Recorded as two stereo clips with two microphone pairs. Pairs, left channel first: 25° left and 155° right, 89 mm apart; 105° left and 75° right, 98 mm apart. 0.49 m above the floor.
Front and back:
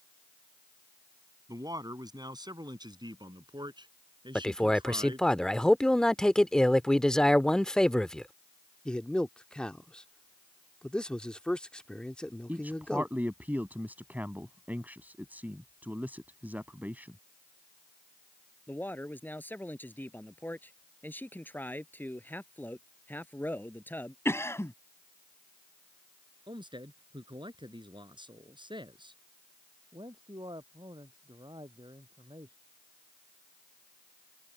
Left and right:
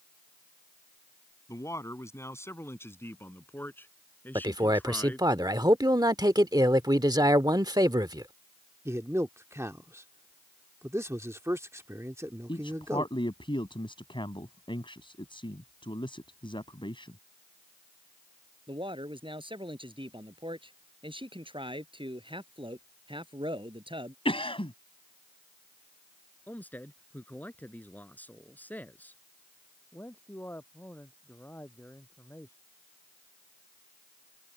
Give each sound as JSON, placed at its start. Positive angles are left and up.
{"t": 1.5, "sound": "a man speaking", "azimuth_deg": 160}
{"t": 4.3, "sound": "a man speaking", "azimuth_deg": -55}
{"t": 8.8, "sound": "a man speaking", "azimuth_deg": -50}
{"t": 12.5, "sound": "a man speaking", "azimuth_deg": 135}
{"t": 18.7, "sound": "a man speaking", "azimuth_deg": -45}
{"t": 24.2, "sound": "a cough", "azimuth_deg": 85}
{"t": 26.5, "sound": "a man speaking", "azimuth_deg": 175}
{"t": 29.9, "sound": "a man speaking", "azimuth_deg": 175}